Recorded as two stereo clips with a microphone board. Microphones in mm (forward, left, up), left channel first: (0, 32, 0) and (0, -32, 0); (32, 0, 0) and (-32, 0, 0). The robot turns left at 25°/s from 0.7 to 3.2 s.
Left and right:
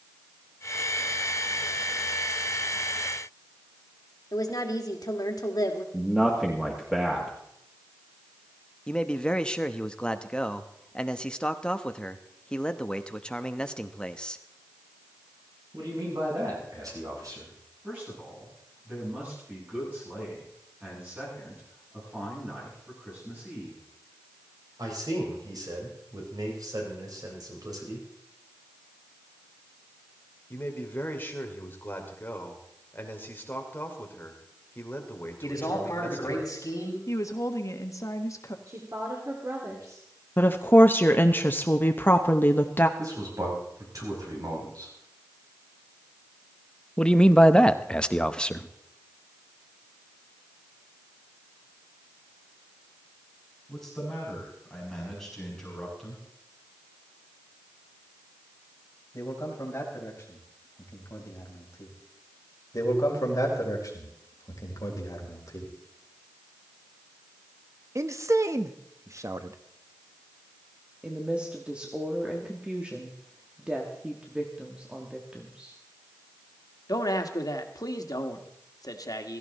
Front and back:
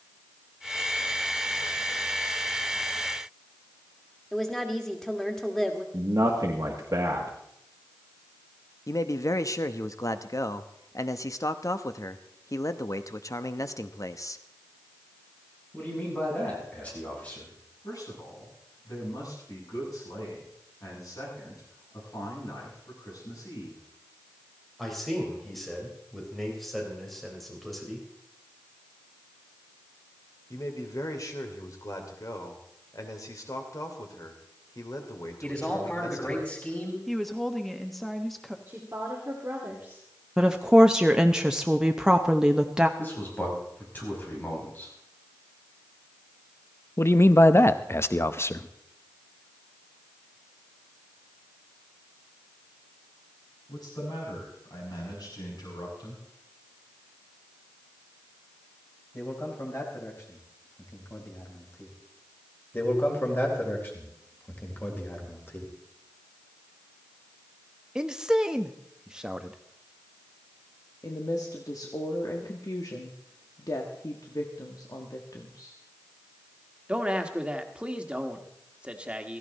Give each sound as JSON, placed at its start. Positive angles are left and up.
{"t": 4.3, "sound": "a woman speaking", "azimuth_deg": 80, "distance_m": 2.0}
{"t": 5.9, "sound": "a man speaking", "azimuth_deg": -165, "distance_m": 1.6}
{"t": 8.9, "sound": "a man speaking", "azimuth_deg": 15, "distance_m": 0.8}
{"t": 15.7, "sound": "a man speaking", "azimuth_deg": -70, "distance_m": 7.5}
{"t": 17.8, "sound": "a man speaking", "azimuth_deg": -25, "distance_m": 10.0}
{"t": 24.8, "sound": "a man speaking", "azimuth_deg": -90, "distance_m": 4.0}
{"t": 30.5, "sound": "a man speaking", "azimuth_deg": 30, "distance_m": 2.5}
{"t": 35.4, "sound": "a man speaking", "azimuth_deg": 65, "distance_m": 5.0}
{"t": 37.1, "sound": "a woman speaking", "azimuth_deg": 85, "distance_m": 1.4}
{"t": 38.7, "sound": "a woman speaking", "azimuth_deg": -125, "distance_m": 2.5}
{"t": 40.4, "sound": "a woman speaking", "azimuth_deg": 110, "distance_m": 0.8}
{"t": 43.0, "sound": "a man speaking", "azimuth_deg": -65, "distance_m": 5.5}
{"t": 47.0, "sound": "a man speaking", "azimuth_deg": 20, "distance_m": 0.7}
{"t": 53.7, "sound": "a man speaking", "azimuth_deg": 5, "distance_m": 5.5}
{"t": 59.1, "sound": "a man speaking", "azimuth_deg": 40, "distance_m": 4.0}
{"t": 62.7, "sound": "a man speaking", "azimuth_deg": 55, "distance_m": 3.5}
{"t": 68.0, "sound": "a man speaking", "azimuth_deg": -105, "distance_m": 0.9}
{"t": 71.0, "sound": "a woman speaking", "azimuth_deg": -15, "distance_m": 1.5}
{"t": 76.9, "sound": "a man speaking", "azimuth_deg": 105, "distance_m": 1.4}